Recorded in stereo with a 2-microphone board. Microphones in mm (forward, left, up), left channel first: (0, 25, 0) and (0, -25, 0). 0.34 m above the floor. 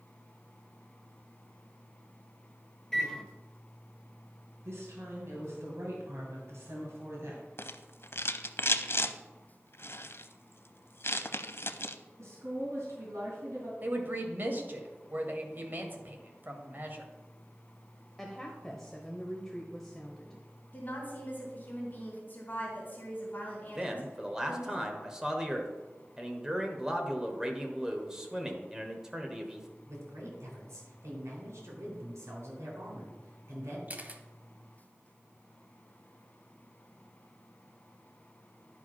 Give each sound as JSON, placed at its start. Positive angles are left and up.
{"t": 2.9, "sound": "a microwave", "side_deg": 10, "distance_m": 0.8}
{"t": 4.7, "sound": "a woman speaking", "side_deg": -60, "distance_m": 2.0}
{"t": 7.6, "sound": "a rattle", "side_deg": 55, "distance_m": 0.5}
{"t": 12.2, "sound": "a woman speaking", "side_deg": -60, "distance_m": 3.0}
{"t": 13.8, "sound": "a woman speaking", "side_deg": -40, "distance_m": 1.5}
{"t": 18.2, "sound": "a woman speaking", "side_deg": 10, "distance_m": 1.2}
{"t": 20.7, "sound": "a woman speaking", "side_deg": 40, "distance_m": 2.5}
{"t": 23.8, "sound": "a man speaking", "side_deg": -10, "distance_m": 1.2}
{"t": 29.9, "sound": "a man speaking", "side_deg": -70, "distance_m": 4.0}
{"t": 33.9, "sound": "a camera shutter", "side_deg": -30, "distance_m": 0.8}